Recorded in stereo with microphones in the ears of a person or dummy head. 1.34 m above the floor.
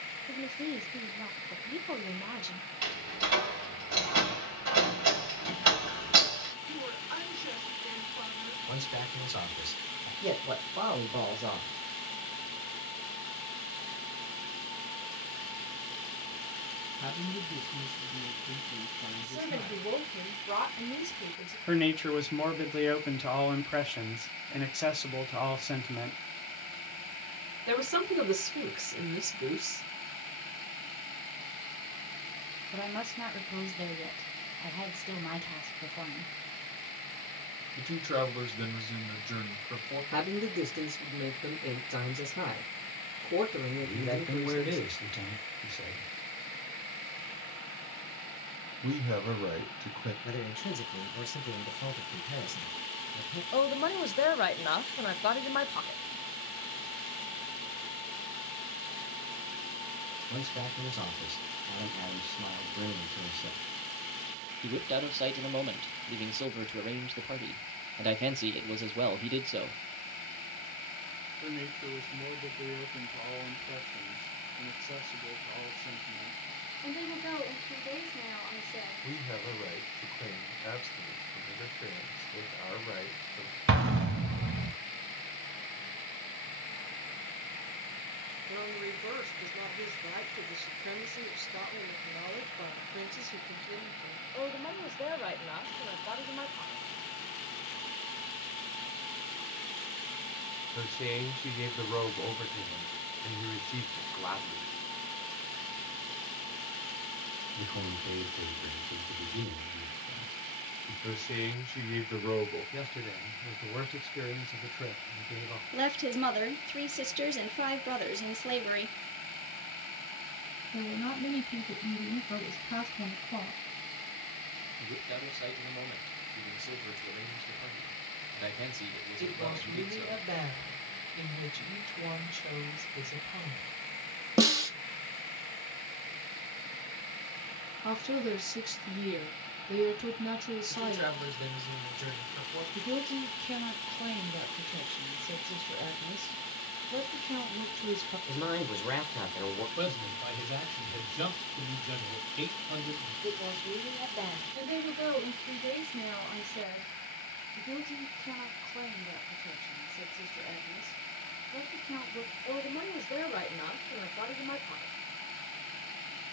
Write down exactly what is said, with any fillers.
Soglesni ismi illa التكليف ولا المعجم؟ Once back in his office, he had let volleyballs off. Having the business be open to servant who woke him brought a newspaper to her nature was morbidly open to all impressions, inaccessible to all sentiment. There was something of the Sphinx in this goose. But I must not repose there yet. I had still my task before me. The two travelers then resumed their journey. For having the distance would make them eight times as high. Quartering it Leave then it where it is, Lieutenant, he said. We have a right to quit. Whether intrinsically or simply in default of comparison. Oh, the money was there right enough, and I've got it in my pocket. Once back in his office, Adam Adams smiled grimly to himself. He whipped out of sight in a moment, leaving Silver to arrange the party, and I fancy it was as well he did so. Her nature was morbidly open to all impressions, inaccessible to all sentiment. And they will go in three days now, I said. We have a right to claim abstinence from interference with our right to... But on the reverse, does not his right to the supremacy of Scotland acknowledged by the princes who contended for... Oh, the money was there right enough, and I've got it in my pocket. So saying, she gave the robe over to him, and he received it gladly. The Queen paid for the drink at the beginning of the expense. So saying, she gave the robe over. Yesterday was the worst experience of the trip, and he gave up. Left his mother, three sisters, and five brothers in slavery. There were not many people eating, for it was past one o'clock. He whipped out of sight in a moment, leaving Silver to arrange the party, and I fancy it was it as well was he really did so. A battle in which each one chose his opponent. After their sixth year, they took natural asylum. The two travelers then resumed their journey. For four... The guilty cannot claim that protection, said Sister Agnes. Let the Count look to his cup. His mind was wrapped up in a war. The president, by his action, had jumped the new general eight hundred and... It was really a battle. And they will go in three days now, I said. The guilty cannot claim that protection, said Sister Agnes. Let the Count look... Oh, the money was there right enough, and I've got it in my pocket.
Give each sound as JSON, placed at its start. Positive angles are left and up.
{"t": 0.3, "sound": "a woman speaking", "side_deg": -10, "distance_m": 0.8}
{"t": 2.8, "sound": "a door slam", "side_deg": -75, "distance_m": 1.9}
{"t": 6.7, "sound": "a woman speaking", "side_deg": -85, "distance_m": 1.9}
{"t": 8.7, "sound": "a man speaking", "side_deg": -85, "distance_m": 1.8}
{"t": 10.2, "sound": "a man speaking", "side_deg": -25, "distance_m": 1.7}
{"t": 17.0, "sound": "a man speaking", "side_deg": 30, "distance_m": 1.6}
{"t": 19.2, "sound": "a woman speaking", "side_deg": -40, "distance_m": 2.0}
{"t": 21.7, "sound": "a man speaking", "side_deg": 0, "distance_m": 0.9}
{"t": 27.7, "sound": "a woman speaking", "side_deg": -85, "distance_m": 1.2}
{"t": 32.7, "sound": "a woman speaking", "side_deg": -5, "distance_m": 1.0}
{"t": 37.8, "sound": "a man speaking", "side_deg": -25, "distance_m": 1.2}
{"t": 40.1, "sound": "a man speaking", "side_deg": -70, "distance_m": 1.5}
{"t": 43.8, "sound": "a man speaking", "side_deg": 5, "distance_m": 1.0}
{"t": 48.8, "sound": "a man speaking", "side_deg": -80, "distance_m": 0.8}
{"t": 50.2, "sound": "a man speaking", "side_deg": 60, "distance_m": 0.6}
{"t": 53.5, "sound": "a woman speaking", "side_deg": 55, "distance_m": 0.5}
{"t": 60.3, "sound": "a man speaking", "side_deg": -30, "distance_m": 1.1}
{"t": 64.6, "sound": "a man speaking", "side_deg": -35, "distance_m": 0.5}
{"t": 71.4, "sound": "a man speaking", "side_deg": -45, "distance_m": 2.5}
{"t": 76.8, "sound": "a woman speaking", "side_deg": 10, "distance_m": 1.0}
{"t": 79.0, "sound": "a man speaking", "side_deg": 15, "distance_m": 1.0}
{"t": 83.7, "sound": "an explosion", "side_deg": -55, "distance_m": 0.6}
{"t": 88.5, "sound": "a woman speaking", "side_deg": -60, "distance_m": 1.0}
{"t": 94.3, "sound": "a woman speaking", "side_deg": 5, "distance_m": 0.8}
{"t": 100.8, "sound": "a man speaking", "side_deg": 10, "distance_m": 0.6}
{"t": 107.5, "sound": "a man speaking", "side_deg": -70, "distance_m": 1.6}
{"t": 111.0, "sound": "a man speaking", "side_deg": -75, "distance_m": 1.3}
{"t": 112.7, "sound": "a man speaking", "side_deg": 0, "distance_m": 0.8}
{"t": 115.7, "sound": "a woman speaking", "side_deg": -45, "distance_m": 0.7}
{"t": 120.7, "sound": "a woman speaking", "side_deg": 30, "distance_m": 1.6}
{"t": 124.8, "sound": "a man speaking", "side_deg": -70, "distance_m": 1.1}
{"t": 129.2, "sound": "a woman speaking", "side_deg": -45, "distance_m": 2.0}
{"t": 134.4, "sound": "a snare drum", "side_deg": -20, "distance_m": 0.6}
{"t": 137.8, "sound": "a woman speaking", "side_deg": -55, "distance_m": 2.0}
{"t": 140.7, "sound": "a man speaking", "side_deg": -85, "distance_m": 1.8}
{"t": 142.8, "sound": "a woman speaking", "side_deg": -40, "distance_m": 1.0}
{"t": 148.3, "sound": "a man speaking", "side_deg": 15, "distance_m": 1.1}
{"t": 149.8, "sound": "a man speaking", "side_deg": -40, "distance_m": 2.0}
{"t": 153.2, "sound": "a woman speaking", "side_deg": -40, "distance_m": 2.0}
{"t": 154.6, "sound": "a woman speaking", "side_deg": -65, "distance_m": 1.2}
{"t": 157.6, "sound": "a woman speaking", "side_deg": -15, "distance_m": 1.1}
{"t": 162.4, "sound": "a woman speaking", "side_deg": 35, "distance_m": 0.7}